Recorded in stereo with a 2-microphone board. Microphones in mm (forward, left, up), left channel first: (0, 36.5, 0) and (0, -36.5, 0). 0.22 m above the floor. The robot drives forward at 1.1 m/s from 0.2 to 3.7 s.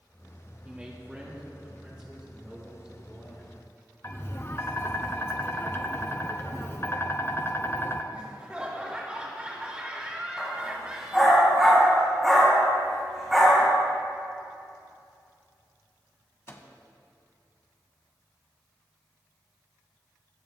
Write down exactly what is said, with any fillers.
He made friends with the princes and nobles of the land.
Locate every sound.
0.6 s a man speaking: 20° right (ahead or behind), 4.5 m; by 3.6 s 10° right (ahead or behind), 7.5 m
4.0 s tapping: 40° left (ahead or behind), 1.3 m
8.1 s laughter: 15° right (ahead or behind), 3.5 m
10.4 s a dog barking: 5° right (ahead or behind), 6 m
16.5 s a microwave: 35° left (ahead or behind), 1.6 m